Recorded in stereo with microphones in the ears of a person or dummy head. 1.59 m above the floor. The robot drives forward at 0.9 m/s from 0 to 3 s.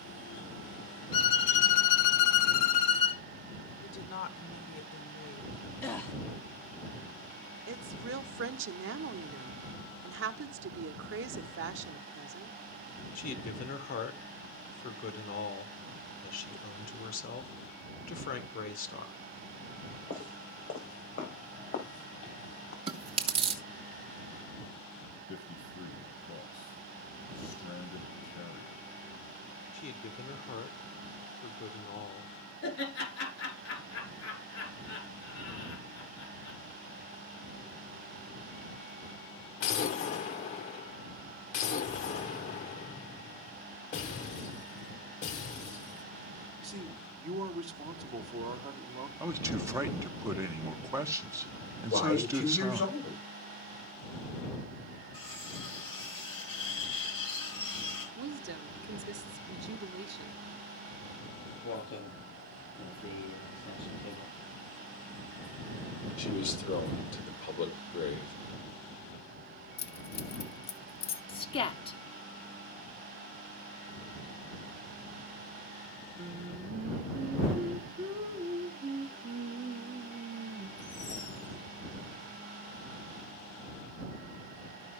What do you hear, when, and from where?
1.1 s a violin: 30° left (ahead or behind), 1.2 m; by 3.2 s 35° left (ahead or behind), 1.0 m
3.8 s a woman speaking: 65° left (ahead or behind), 0.9 m
5.8 s a gasp: 15° left (ahead or behind), 1.4 m
7.7 s a woman speaking: 70° right (ahead or behind), 0.8 m
13.2 s a man speaking: 55° left (ahead or behind), 1.5 m
19.7 s footsteps: 45° left (ahead or behind), 4 m; by 22.8 s 55° left (ahead or behind), 3 m
22.9 s chewing: 30° right (ahead or behind), 1.0 m
25.3 s a man speaking: 75° left (ahead or behind), 1.3 m
29.7 s a man speaking: 50° left (ahead or behind), 1.1 m
32.6 s laughter: 75° left (ahead or behind), 5 m
39.6 s an explosion: 40° left (ahead or behind), 0.7 m
46.6 s a man speaking: 35° right (ahead or behind), 0.7 m
49.2 s a man speaking: 15° right (ahead or behind), 0.7 m
51.9 s a man speaking: 50° left (ahead or behind), 7.5 m
55.1 s cutlery clinking: 30° left (ahead or behind), 4.5 m
58.1 s a woman speaking: 60° right (ahead or behind), 0.5 m
61.2 s footsteps: 75° left (ahead or behind), 8 m; by 67.2 s 60° left (ahead or behind), 12 m
66.2 s a man speaking: 45° left (ahead or behind), 4.5 m
69.8 s keys jangling: 35° left (ahead or behind), 1.0 m
71.3 s a woman speaking: 35° left (ahead or behind), 1.1 m
76.2 s singing: 35° right (ahead or behind), 0.7 m
80.8 s a whoosh: 55° left (ahead or behind), 6.5 m